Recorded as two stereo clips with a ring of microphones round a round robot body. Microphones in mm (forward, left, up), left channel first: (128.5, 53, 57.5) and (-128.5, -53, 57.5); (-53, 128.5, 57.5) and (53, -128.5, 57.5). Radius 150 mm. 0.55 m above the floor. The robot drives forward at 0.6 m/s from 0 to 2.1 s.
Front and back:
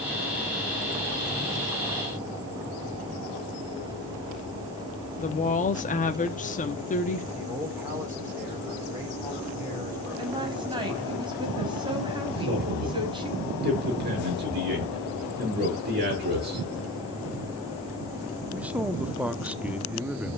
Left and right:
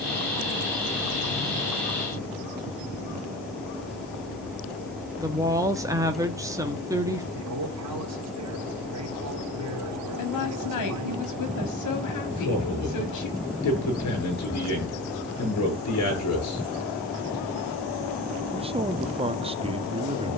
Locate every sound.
5.2 s a woman speaking: straight ahead, 1.2 m
7.3 s a man speaking: 80° right, 2 m
10.2 s a woman speaking: 130° left, 4.5 m
12.3 s a man speaking: 145° left, 9 m
18.5 s a man speaking: 80° right, 1.1 m